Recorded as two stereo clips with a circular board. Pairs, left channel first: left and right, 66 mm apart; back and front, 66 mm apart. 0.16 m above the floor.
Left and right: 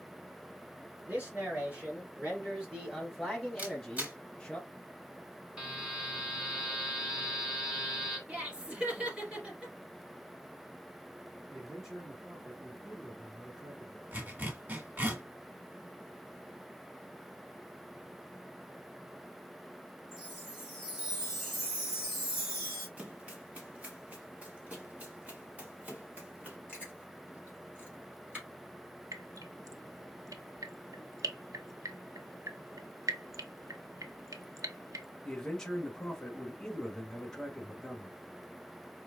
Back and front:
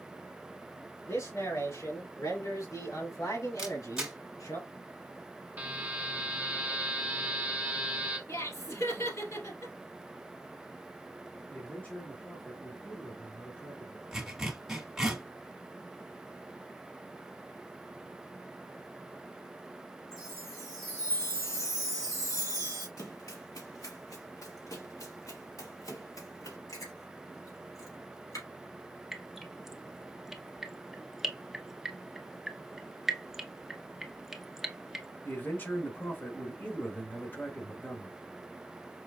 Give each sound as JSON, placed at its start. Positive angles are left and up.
{"t": 1.1, "sound": "a man speaking", "azimuth_deg": -150, "distance_m": 3.0}
{"t": 3.6, "sound": "a camera shutter", "azimuth_deg": -65, "distance_m": 1.8}
{"t": 5.6, "sound": "a buzzer", "azimuth_deg": -30, "distance_m": 1.7}
{"t": 8.3, "sound": "laughter", "azimuth_deg": -160, "distance_m": 2.5}
{"t": 11.5, "sound": "a man speaking", "azimuth_deg": -165, "distance_m": 1.5}
{"t": 14.1, "sound": "a zipper", "azimuth_deg": -75, "distance_m": 1.4}
{"t": 20.1, "sound": "a chime", "azimuth_deg": -170, "distance_m": 3.0}
{"t": 23.0, "sound": "running footsteps", "azimuth_deg": -160, "distance_m": 1.4}
{"t": 26.7, "sound": "chewing", "azimuth_deg": -160, "distance_m": 3.0}
{"t": 29.1, "sound": "dripping", "azimuth_deg": -85, "distance_m": 0.7}
{"t": 35.2, "sound": "a man speaking", "azimuth_deg": 165, "distance_m": 1.2}